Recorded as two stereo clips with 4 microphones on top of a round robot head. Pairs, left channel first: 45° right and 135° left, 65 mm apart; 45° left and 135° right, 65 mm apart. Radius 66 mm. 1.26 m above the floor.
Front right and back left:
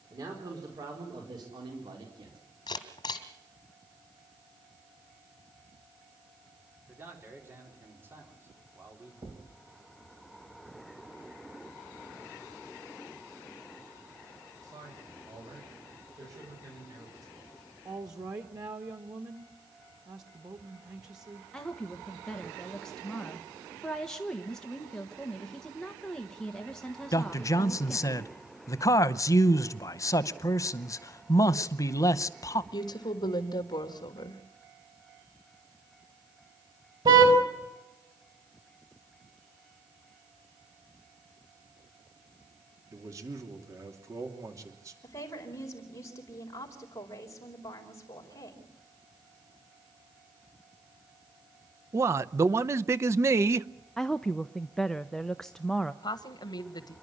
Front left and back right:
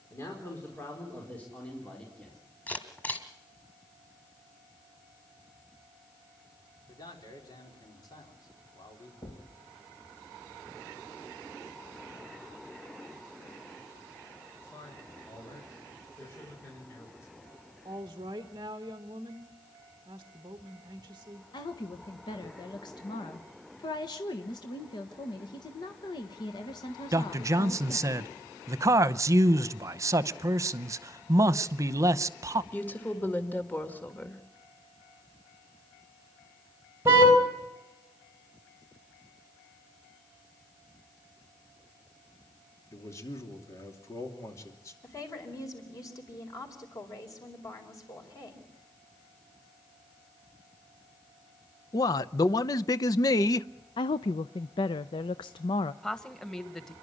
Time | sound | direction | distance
0.1 | a man speaking | 100° left | 4.5 m
2.7 | a camera shutter | 25° right | 1.7 m
6.9 | a man speaking | 80° left | 4.5 m
9.2 | a thud | 100° left | 3 m
14.6 | a man speaking | 105° left | 6 m
17.9 | a woman speaking | 175° left | 1.2 m
21.5 | a woman speaking | 40° left | 1.5 m
27.1 | a man speaking | 90° right | 0.8 m
32.7 | a woman speaking | 20° right | 1.7 m
37.0 | a car horn | 165° left | 4 m
42.9 | a man speaking | 95° left | 3 m
45.0 | a woman speaking | 5° left | 5 m
51.9 | a man speaking | 85° left | 0.6 m
54.0 | a woman speaking | 40° left | 0.5 m
56.0 | a woman speaking | 35° right | 1.5 m